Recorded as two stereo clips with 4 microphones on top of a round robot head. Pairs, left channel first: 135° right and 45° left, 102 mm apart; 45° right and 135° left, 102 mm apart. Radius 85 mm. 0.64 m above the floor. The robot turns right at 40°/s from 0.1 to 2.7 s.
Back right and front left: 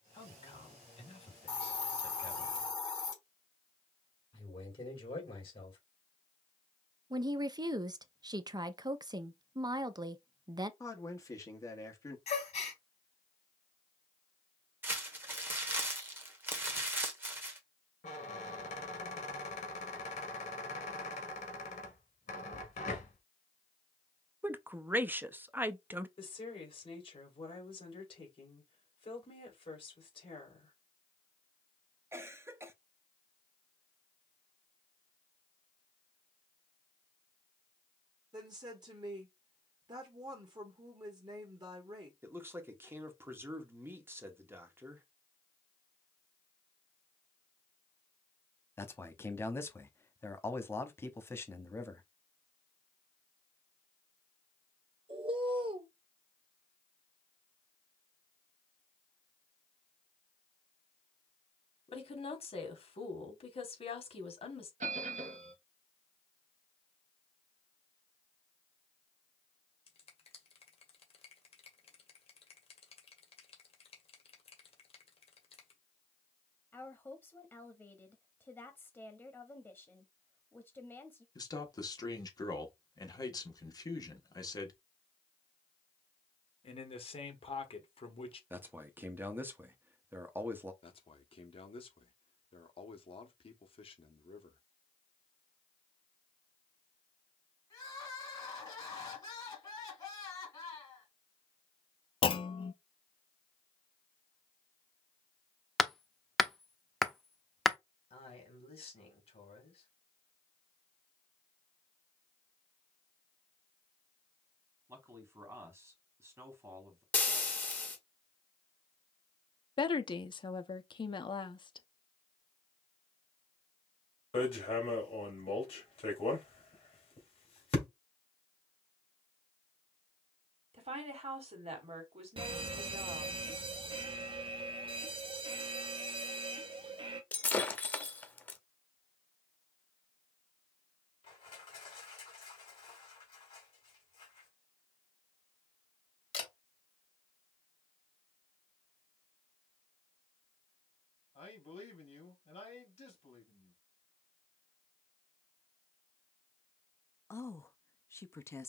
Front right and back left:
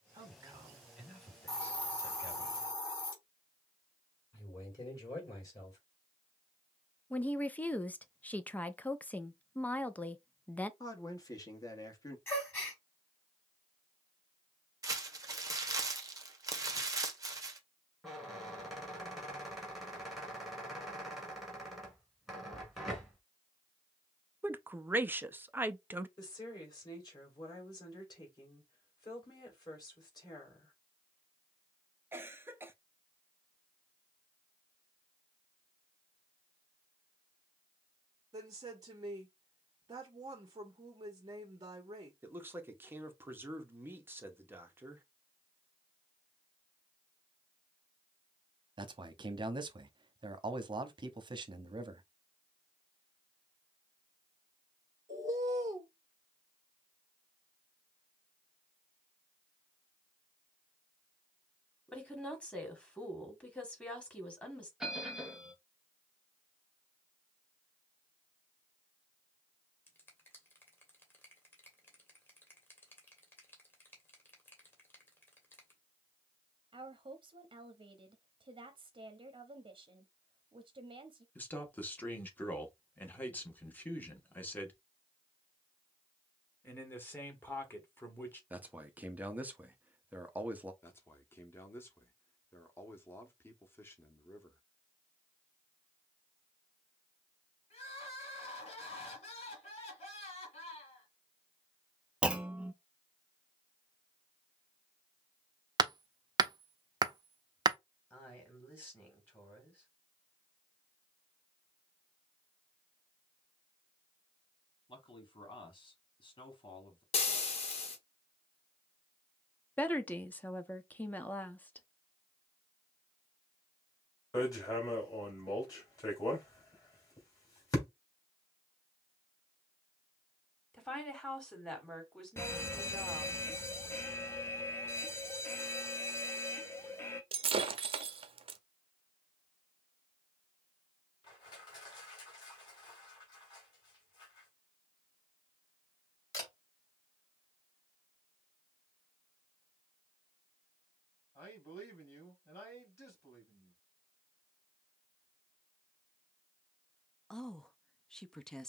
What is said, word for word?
Oh, come, enough of this, said Kevin. I went and enjoyed myself. When he refused, she tried coaxing, mildly, then Todd went fishing that afternoon. Good gracious, I don't... The serious nature of what I was undertaking filled me at first with terror. Then said to me, that one from whom is named thy rate. It looks like a can of preserved meat, said the doctor. That's why it came down this way. There are always a lot of people fishing in the river. Ooh. But he could not say a fool, because Sviazhsky was unmistakable. Our hopes when elevated to that standard of ambition, which demands you... To stop the strange girl and hide some confusion, I said... And in the same pocket from which... That's why it came down this way. There are always... Lo That's why it came down this way. There are always a lot of people fishing in the river. I am listening, Torres. Luckily for us, the snowfall of the... Better days, however, came at last. Sledgehammer on mulch. Take one. To find a house in that murk was no easy job. I ain't believing you, and I ain't disbelieving you. Oh, she protests.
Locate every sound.
0.1 s a man speaking: straight behind, 2.5 m; by 2.5 s 85° right, 2.5 m
1.5 s a hiss: 135° right, 2.5 m; by 3.1 s 85° right, 2.5 m
4.3 s a man speaking: 100° right, 3.5 m
7.1 s a woman speaking: 20° left, 0.6 m
10.8 s a man speaking: 85° right, 1.5 m
12.3 s a gasp: 120° right, 2 m
14.8 s crumpling: 105° left, 1.2 m
18.0 s a squeak: 140° right, 1.1 m
24.4 s a woman speaking: 90° left, 0.5 m
26.2 s a woman speaking: 95° right, 2.5 m
32.1 s a cough: 85° left, 0.8 m
38.3 s a woman speaking: 90° left, 1.3 m
42.2 s a man speaking: 90° left, 1.1 m
48.8 s a man speaking: 165° left, 0.8 m
55.1 s a bird: 80° left, 1.6 m
61.9 s a woman speaking: 125° right, 1.8 m
64.8 s a bell: 50° left, 1.0 m
69.9 s a finger snap: 115° right, 1.7 m
76.7 s a woman speaking: 155° left, 0.8 m
81.3 s a man speaking: 110° right, 1.3 m
86.6 s a man speaking: 115° right, 1.3 m
88.5 s a man speaking: 85° left, 0.9 m
90.8 s a man speaking: 115° right, 1.1 m
97.7 s crying: 75° right, 2.5 m
102.2 s a clunk: 150° right, 0.6 m
105.8 s hammering: 140° left, 0.6 m
108.1 s a man speaking: 120° right, 2 m
114.9 s a man speaking: 15° right, 1.4 m
117.1 s frying: 60° right, 1.4 m
119.8 s a woman speaking: 115° right, 0.7 m
124.3 s hammering: 105° right, 2.5 m
130.7 s a woman speaking: 35° left, 1.9 m
132.4 s an alarm: 20° left, 0.9 m
137.3 s breaking glass: 155° left, 0.6 m
141.2 s crushing: 95° right, 3.5 m
146.3 s a camera shutter: 105° right, 3 m
151.3 s a man speaking: 110° right, 3 m
157.3 s a woman speaking: 125° right, 0.5 m